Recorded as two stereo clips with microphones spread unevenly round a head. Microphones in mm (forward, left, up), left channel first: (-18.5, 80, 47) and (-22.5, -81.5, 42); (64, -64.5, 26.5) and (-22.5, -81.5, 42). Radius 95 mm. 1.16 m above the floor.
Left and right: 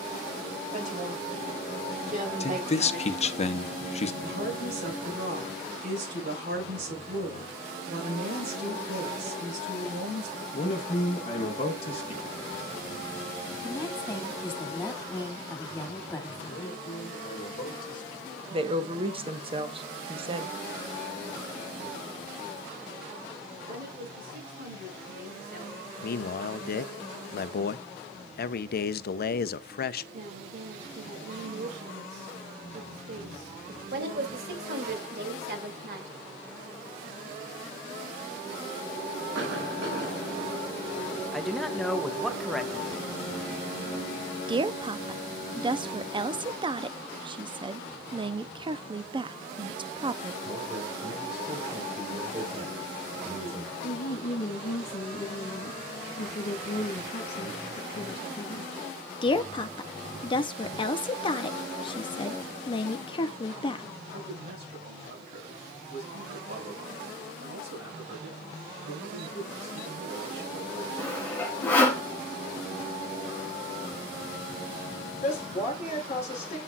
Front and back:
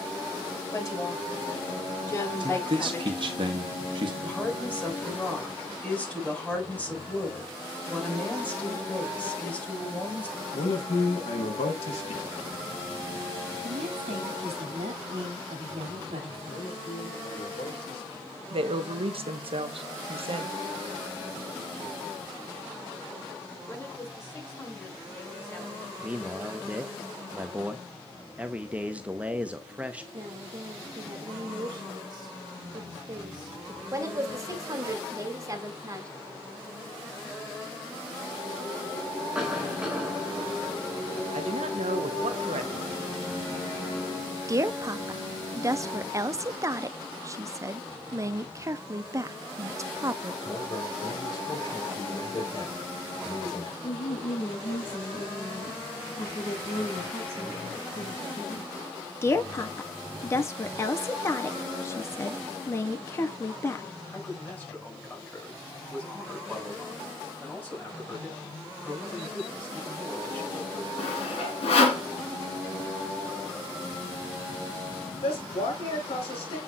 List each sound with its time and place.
0.7 s a woman speaking: 40° right, 4.5 m; by 3.2 s 50° right, 2 m
2.4 s a man speaking: 140° left, 0.9 m
4.2 s a woman speaking: 60° right, 4 m
10.5 s a man speaking: 30° left, 1.1 m
13.6 s a woman speaking: 160° left, 1.9 m
16.5 s a man speaking: 45° left, 1.7 m
18.5 s a woman speaking: 150° right, 1.0 m
23.7 s a woman speaking: 50° right, 5.5 m
26.0 s a man speaking: 110° left, 0.6 m
30.1 s a woman speaking: 120° right, 1.9 m
33.9 s a woman speaking: 110° right, 2 m
39.4 s a cough: 85° right, 3.5 m
41.3 s a man speaking: 175° left, 0.8 m
44.5 s a woman speaking: 120° right, 0.6 m
50.5 s a man speaking: 30° right, 3 m
53.8 s a woman speaking: 50° left, 2 m
59.2 s a woman speaking: 40° left, 0.6 m
64.1 s a man speaking: 60° right, 5 m
71.0 s sawing: 10° left, 2.5 m
75.2 s a woman speaking: 35° left, 3 m